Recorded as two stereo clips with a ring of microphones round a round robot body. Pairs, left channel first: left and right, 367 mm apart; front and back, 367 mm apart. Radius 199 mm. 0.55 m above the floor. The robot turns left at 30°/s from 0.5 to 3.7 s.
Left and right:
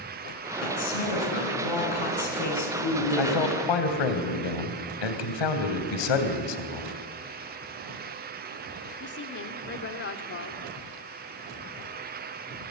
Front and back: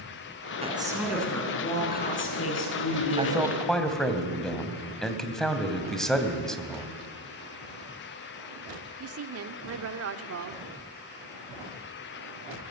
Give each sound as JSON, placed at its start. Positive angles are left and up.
{"t": 0.6, "sound": "a woman speaking", "azimuth_deg": 105, "distance_m": 8.0}
{"t": 3.2, "sound": "a man speaking", "azimuth_deg": 105, "distance_m": 3.5}
{"t": 9.0, "sound": "a woman speaking", "azimuth_deg": 145, "distance_m": 1.8}